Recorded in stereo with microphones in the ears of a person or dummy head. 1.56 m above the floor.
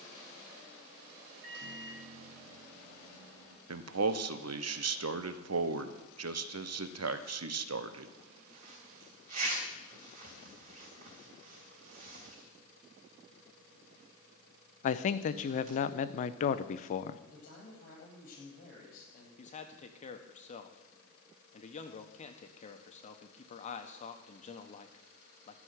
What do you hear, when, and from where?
1.4 s a microwave: 60° right (ahead or behind), 2 m
3.7 s a man speaking: 80° right, 1.0 m
8.5 s a zipper: 45° right (ahead or behind), 3 m
14.8 s a man speaking: 40° left (ahead or behind), 0.6 m
17.3 s a man speaking: 50° left (ahead or behind), 9 m
19.4 s a man speaking: 35° left (ahead or behind), 1.2 m